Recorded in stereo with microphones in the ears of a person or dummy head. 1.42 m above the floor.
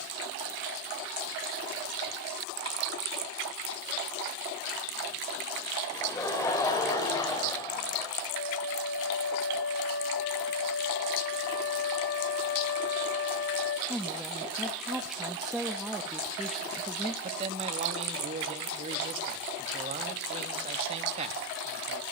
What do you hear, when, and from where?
5.9 s laughter: 20° left (ahead or behind), 6 m
8.3 s a flute: 75° left (ahead or behind), 3 m
13.9 s a woman speaking: 5° right (ahead or behind), 1.5 m
17.2 s a man speaking: 40° right (ahead or behind), 2.5 m